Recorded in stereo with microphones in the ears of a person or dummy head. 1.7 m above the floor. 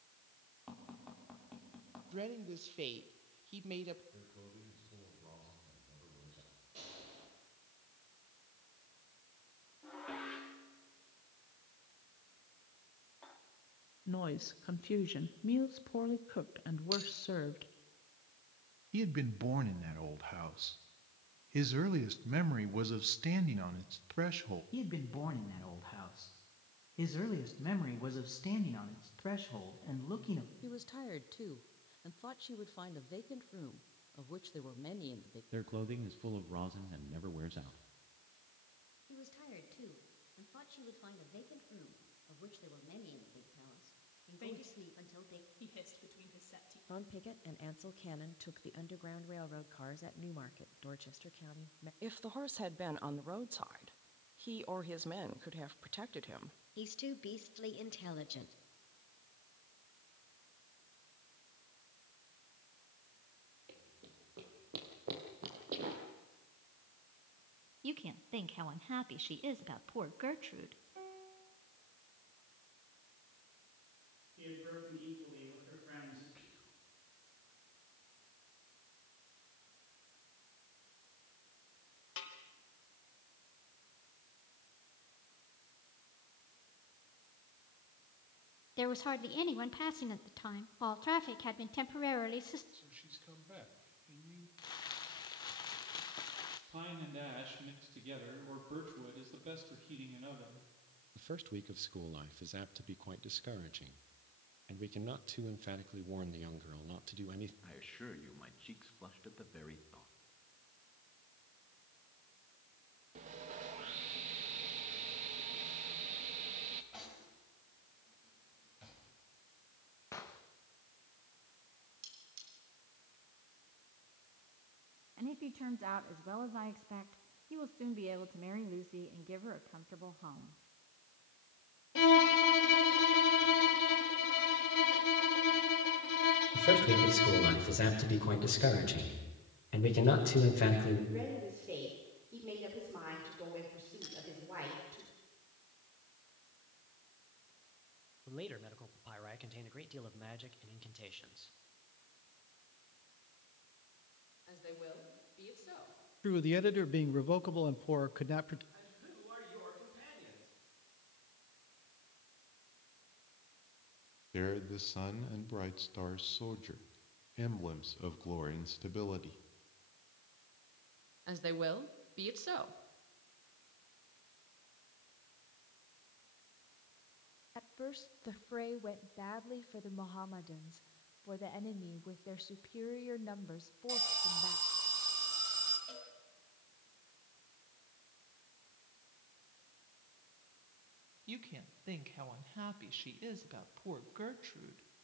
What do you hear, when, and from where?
0.7 s tapping: 5° left (ahead or behind), 5 m
2.1 s a woman speaking: 35° right (ahead or behind), 1.1 m
4.1 s a man speaking: 35° right (ahead or behind), 6 m
6.8 s a gunshot: 40° right (ahead or behind), 9 m
9.8 s dishes clattering: centre (ahead or behind), 2.5 m
14.1 s a woman speaking: 50° left (ahead or behind), 0.9 m
16.9 s a bell: 60° right (ahead or behind), 4 m
18.9 s a man speaking: 50° right (ahead or behind), 0.8 m
24.7 s a man speaking: 20° left (ahead or behind), 1.5 m
30.6 s a woman speaking: 25° left (ahead or behind), 0.7 m
35.5 s a man speaking: 35° right (ahead or behind), 0.7 m
39.1 s a woman speaking: 80° left, 3 m
44.4 s a woman speaking: 70° left (ahead or behind), 3.5 m
46.9 s a woman speaking: 35° left (ahead or behind), 0.8 m
52.0 s a woman speaking: 10° right (ahead or behind), 0.6 m
56.8 s a woman speaking: 65° left (ahead or behind), 1.0 m
63.7 s running footsteps: 50° right (ahead or behind), 2.5 m; by 66.0 s 45° right (ahead or behind), 3.5 m
67.8 s a woman speaking: 40° right (ahead or behind), 0.8 m
71.0 s a piano: 50° right (ahead or behind), 1.6 m
74.4 s a man speaking: 80° right, 9 m
76.3 s whispering: centre (ahead or behind), 1.7 m
82.2 s a snare drum: 80° left, 4 m
88.8 s a woman speaking: 20° left (ahead or behind), 0.9 m
92.7 s a man speaking: 10° right (ahead or behind), 3.5 m
94.6 s crumpling: 25° left (ahead or behind), 1.0 m
96.7 s a man speaking: 40° right (ahead or behind), 3.5 m
101.2 s a man speaking: 45° right (ahead or behind), 0.9 m
107.6 s a man speaking: centre (ahead or behind), 2.0 m
113.2 s sawing: 40° right (ahead or behind), 1.4 m
116.9 s cutlery clinking: 5° right (ahead or behind), 7 m
120.1 s an explosion: 15° left (ahead or behind), 1.5 m
122.0 s cutlery clinking: 65° right (ahead or behind), 3 m
125.2 s a woman speaking: 40° right (ahead or behind), 0.6 m
131.9 s a violin: 65° left (ahead or behind), 1.9 m
136.5 s a man speaking: 50° left (ahead or behind), 6 m
141.1 s a woman speaking: 15° right (ahead or behind), 6.5 m
144.0 s a bell: 30° right (ahead or behind), 8 m
148.3 s a man speaking: 5° right (ahead or behind), 1.1 m
154.5 s a woman speaking: 55° left (ahead or behind), 5 m
156.2 s a man speaking: 40° left (ahead or behind), 0.6 m
158.7 s a man speaking: 85° right, 6.5 m
164.3 s a man speaking: 35° left (ahead or behind), 1.0 m
171.3 s a woman speaking: 70° right (ahead or behind), 1.3 m
177.6 s a woman speaking: 25° left (ahead or behind), 0.7 m
183.9 s an alarm: 20° right (ahead or behind), 4 m
185.9 s a cowbell: 5° left (ahead or behind), 6 m
191.3 s a woman speaking: 50° right (ahead or behind), 1.3 m